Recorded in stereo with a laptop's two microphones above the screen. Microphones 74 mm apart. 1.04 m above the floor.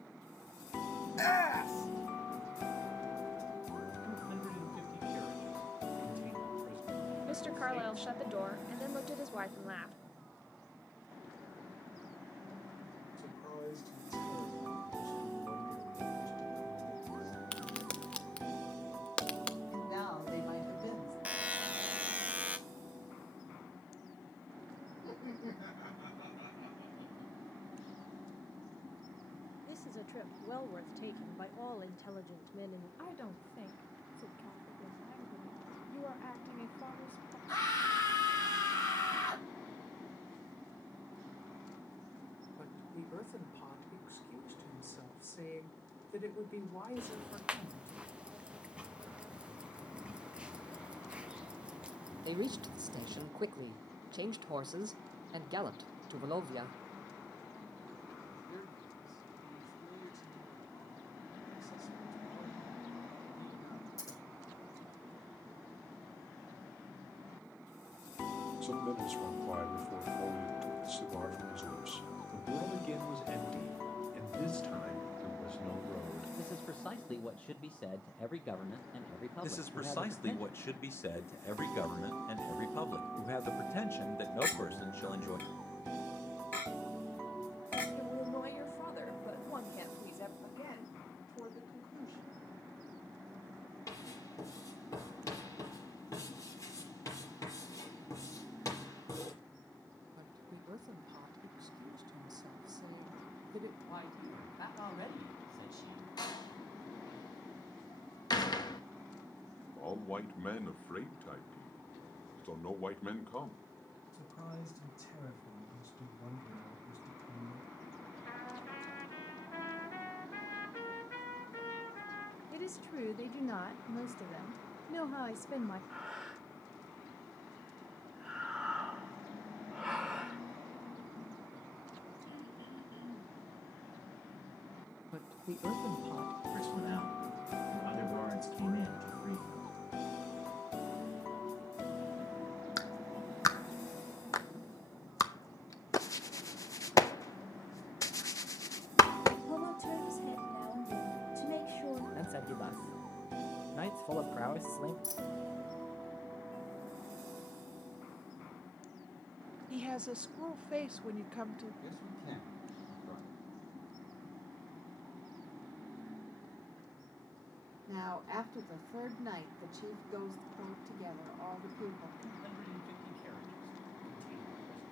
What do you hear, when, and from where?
1.1 s a shout: 40° left (ahead or behind), 1.0 m
4.0 s a man speaking: 20° right (ahead or behind), 1.3 m
7.3 s a woman speaking: 10° right (ahead or behind), 1.0 m
13.2 s a man speaking: 60° left (ahead or behind), 3.5 m
17.5 s a crack: 15° left (ahead or behind), 0.5 m
19.7 s a woman speaking: 65° left (ahead or behind), 6 m
21.2 s a buzzer: 20° right (ahead or behind), 0.5 m
25.0 s laughter: 85° left, 3.5 m
29.7 s a woman speaking: 40° left (ahead or behind), 0.7 m
33.0 s a woman speaking: 25° left (ahead or behind), 1.1 m
37.5 s a scream: 50° left (ahead or behind), 3 m
42.6 s a woman speaking: 30° left (ahead or behind), 2.5 m
47.0 s ticking: 15° right (ahead or behind), 0.6 m
52.2 s a man speaking: 75° right (ahead or behind), 0.6 m
58.5 s a man speaking: 50° left (ahead or behind), 1.8 m
64.0 s scissors: 55° left (ahead or behind), 5 m
68.6 s a man speaking: 5° right (ahead or behind), 2 m
72.3 s a man speaking: 15° left (ahead or behind), 2.5 m
76.4 s a man speaking: 15° left (ahead or behind), 0.5 m
79.4 s a man speaking: 35° left (ahead or behind), 0.9 m
84.4 s a clink: 25° left (ahead or behind), 5 m
88.0 s a woman speaking: 35° left (ahead or behind), 1.7 m
90.4 s a woman speaking: 60° left (ahead or behind), 6.5 m
93.9 s writing: 50° left (ahead or behind), 6.5 m
100.2 s a woman speaking: 65° right (ahead or behind), 0.8 m
103.8 s a man speaking: 65° left (ahead or behind), 5.5 m
106.2 s a door slam: 65° left (ahead or behind), 1.1 m
109.8 s a man speaking: 20° left (ahead or behind), 1.2 m
114.1 s a man speaking: 50° left (ahead or behind), 6.5 m
118.2 s a trumpet: 40° left (ahead or behind), 6.5 m
122.5 s a woman speaking: 40° left (ahead or behind), 1.0 m
125.9 s breathing: 5° right (ahead or behind), 1.4 m
132.3 s throat clearing: 60° left (ahead or behind), 7 m
135.1 s a woman speaking: 20° right (ahead or behind), 0.6 m
136.5 s a man speaking: 55° left (ahead or behind), 6 m
142.8 s a clap: 50° left (ahead or behind), 0.6 m
149.5 s a woman speaking: 35° left (ahead or behind), 2.5 m
152.1 s a man speaking: 30° left (ahead or behind), 0.8 m
155.0 s a dropped coin: 60° right (ahead or behind), 2.5 m
159.7 s a woman speaking: 15° right (ahead or behind), 0.6 m
161.8 s a man speaking: 65° left (ahead or behind), 2.5 m
167.9 s a woman speaking: 55° right (ahead or behind), 1.6 m
172.2 s a man speaking: 20° left (ahead or behind), 5 m